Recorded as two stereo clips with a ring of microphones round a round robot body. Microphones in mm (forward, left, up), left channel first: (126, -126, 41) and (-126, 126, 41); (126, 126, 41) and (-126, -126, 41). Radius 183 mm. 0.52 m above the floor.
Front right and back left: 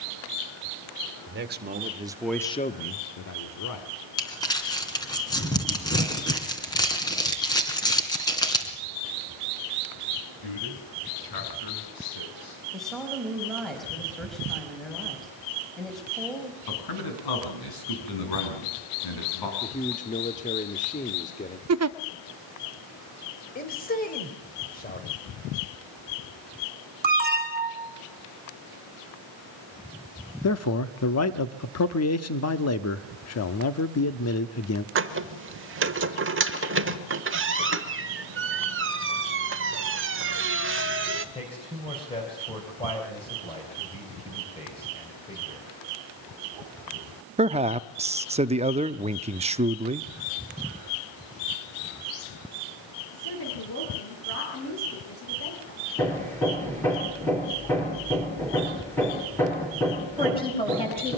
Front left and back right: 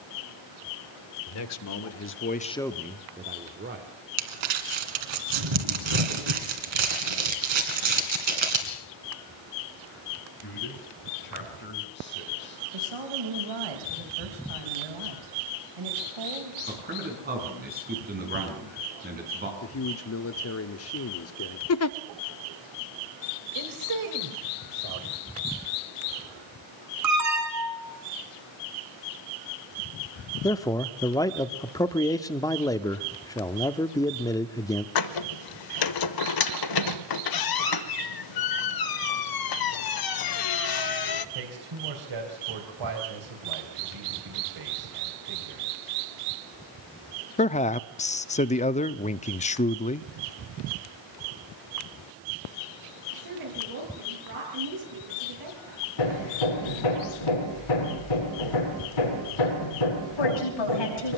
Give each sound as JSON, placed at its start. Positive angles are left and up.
{"t": 1.3, "sound": "a man speaking", "azimuth_deg": 80, "distance_m": 2.0}
{"t": 4.2, "sound": "crumpling", "azimuth_deg": -125, "distance_m": 2.5}
{"t": 10.4, "sound": "a man speaking", "azimuth_deg": -15, "distance_m": 7.0}
{"t": 12.7, "sound": "a woman speaking", "azimuth_deg": -135, "distance_m": 4.0}
{"t": 16.7, "sound": "a man speaking", "azimuth_deg": -70, "distance_m": 6.5}
{"t": 19.6, "sound": "a man speaking", "azimuth_deg": 15, "distance_m": 1.3}
{"t": 21.7, "sound": "a giggle", "azimuth_deg": 90, "distance_m": 0.6}
{"t": 23.6, "sound": "a man speaking", "azimuth_deg": -110, "distance_m": 3.0}
{"t": 27.0, "sound": "an alarm", "azimuth_deg": -165, "distance_m": 2.5}
{"t": 30.4, "sound": "a man speaking", "azimuth_deg": -30, "distance_m": 0.9}
{"t": 35.0, "sound": "a squeak", "azimuth_deg": 75, "distance_m": 1.0}
{"t": 41.4, "sound": "a man speaking", "azimuth_deg": -120, "distance_m": 4.0}
{"t": 47.4, "sound": "a man speaking", "azimuth_deg": 90, "distance_m": 0.6}
{"t": 53.1, "sound": "a woman speaking", "azimuth_deg": -100, "distance_m": 10.0}
{"t": 56.0, "sound": "hammering", "azimuth_deg": 40, "distance_m": 6.5}
{"t": 60.2, "sound": "a woman speaking", "azimuth_deg": 30, "distance_m": 7.5}